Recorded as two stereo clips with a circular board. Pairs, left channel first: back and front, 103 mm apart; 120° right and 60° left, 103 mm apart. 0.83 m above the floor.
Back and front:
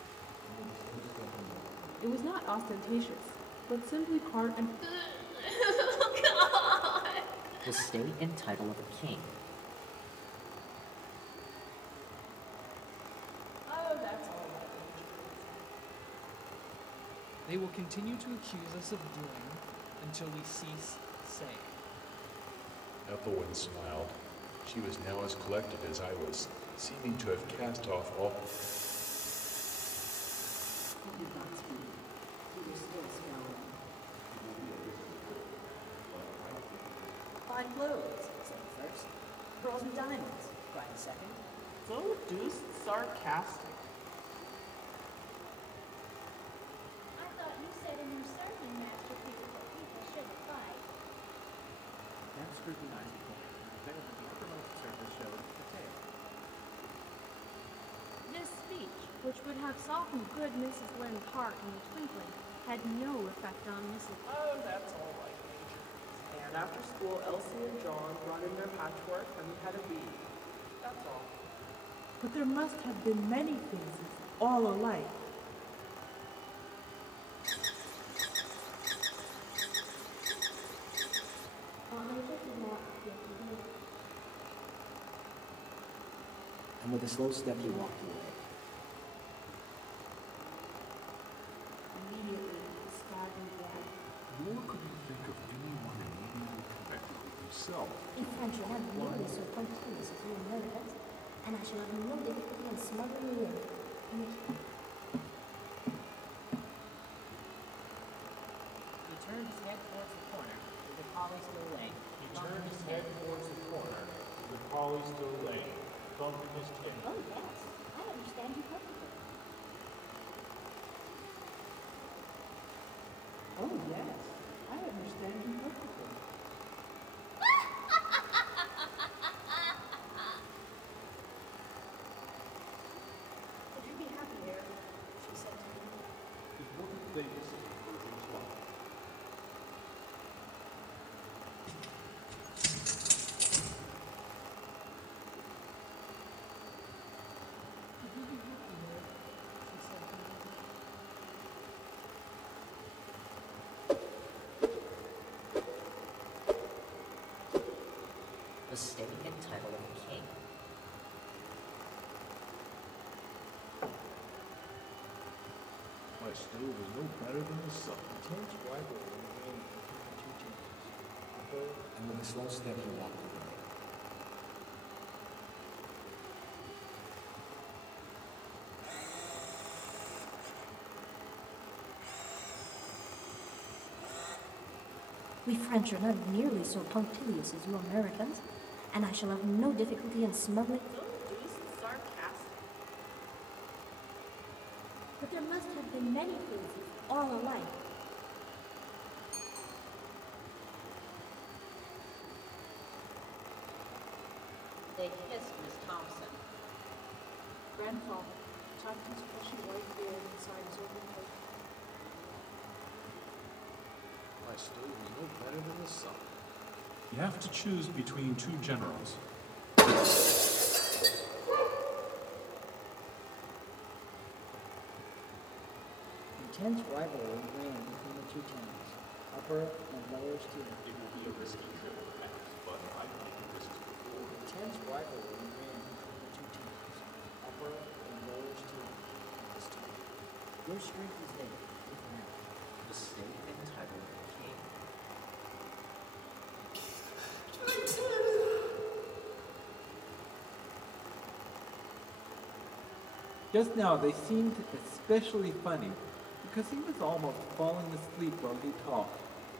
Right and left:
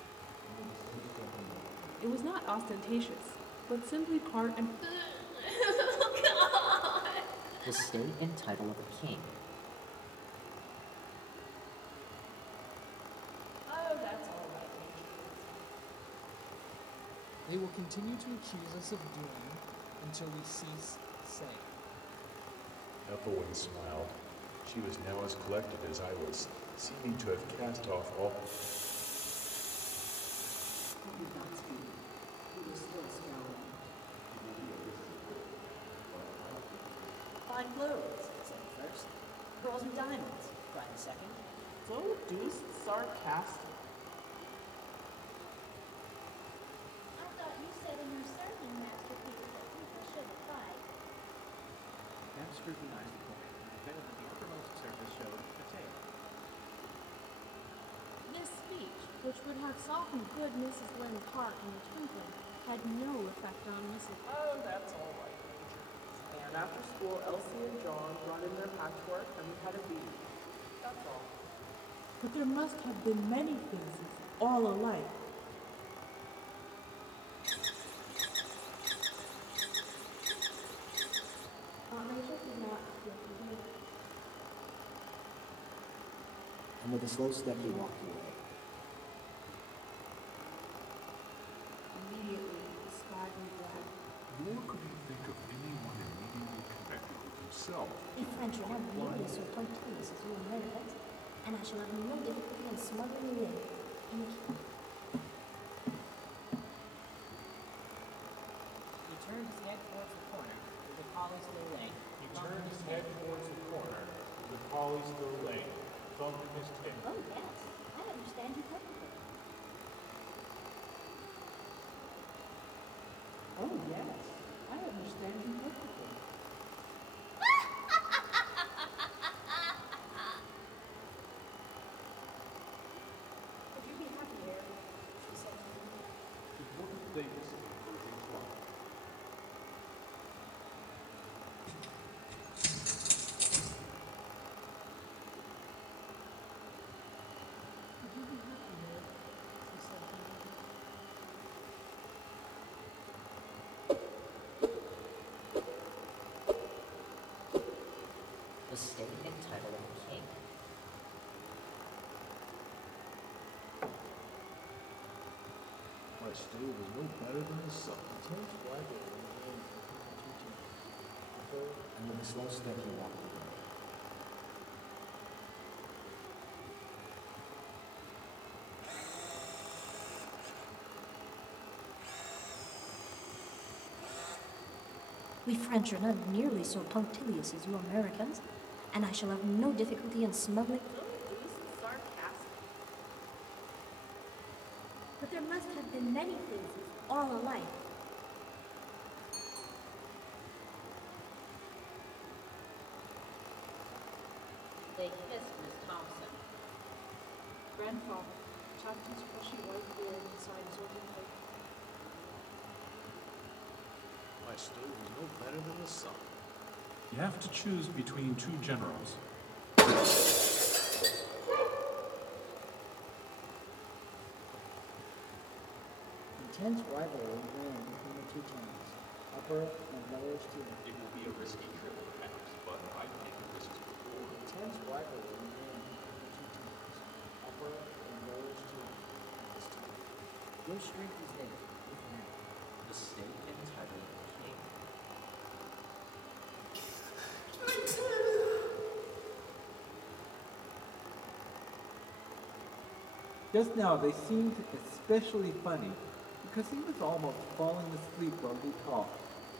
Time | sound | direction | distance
0.4 | a man speaking | 85° right | 6 m
2.0 | a woman speaking | 145° left | 1.1 m
4.8 | crying | 100° right | 2.5 m
7.7 | a man speaking | 60° left | 0.6 m
13.7 | a woman speaking | 125° right | 2 m
17.5 | a man speaking | 105° right | 0.5 m
23.1 | a man speaking | 100° left | 1.3 m
28.4 | a running tap | 125° right | 0.9 m
31.0 | a woman speaking | 105° right | 6.5 m
34.3 | a man speaking | 75° right | 5.5 m
37.5 | a man speaking | 130° right | 1.9 m
41.9 | a woman speaking | 95° left | 1.0 m
47.2 | a woman speaking | 135° right | 4.5 m
52.4 | a man speaking | 155° left | 1.0 m
58.3 | a woman speaking | 105° right | 0.6 m
64.3 | a woman speaking | 60° right | 2 m
66.3 | a woman speaking | 95° right | 2.5 m
72.2 | a woman speaking | 110° right | 0.9 m
77.4 | an alarm | 125° right | 1.1 m
81.9 | a woman speaking | 135° right | 3.5 m
86.8 | a man speaking | 80° right | 1.8 m
91.9 | a woman speaking | 145° right | 1.9 m
94.3 | a man speaking | 170° right | 1.2 m
98.2 | a woman speaking | 125° right | 3.5 m
104.5 | footsteps | 105° right | 1.5 m
109.1 | a man speaking | 130° right | 1.0 m
112.2 | a man speaking | 150° right | 5 m
117.0 | a woman speaking | 125° right | 2.5 m
123.6 | a woman speaking | 125° right | 2.5 m
127.4 | a giggle | 150° left | 0.9 m
133.7 | a man speaking | 100° right | 3 m
136.6 | a man speaking | 150° right | 2.0 m
141.7 | tearing paper | 100° right | 4 m
148.0 | a man speaking | 165° right | 7 m
153.9 | a whoosh | 85° left | 0.6 m
158.7 | a man speaking | 90° right | 3.5 m
163.8 | knocking | 140° left | 0.6 m
166.2 | a man speaking | 110° right | 0.6 m
168.1 | a man speaking | 85° left | 0.8 m
171.9 | a man speaking | 90° right | 3 m
178.8 | a camera shutter | 120° right | 5.5 m
185.5 | a woman speaking | 35° right | 0.7 m
190.9 | a woman speaking | 90° right | 3 m
195.2 | a woman speaking | 175° left | 1.7 m
199.3 | a bicycle bell | 65° right | 4.5 m
205.0 | a woman speaking | 100° right | 4 m
207.8 | a woman speaking | 145° right | 1.7 m
214.4 | a man speaking | 25° right | 0.7 m
217.1 | a man speaking | 55° right | 1.2 m
219.8 | breaking glass | 140° right | 4.5 m
226.4 | a man speaking | 110° right | 0.8 m
230.8 | a man speaking | 155° right | 3 m
234.3 | a man speaking | 90° left | 1.1 m
240.6 | a man speaking | 55° right | 1.0 m
242.8 | a man speaking | 105° right | 5.5 m
246.7 | a sneeze | 160° right | 6 m
253.5 | a man speaking | 85° right | 0.8 m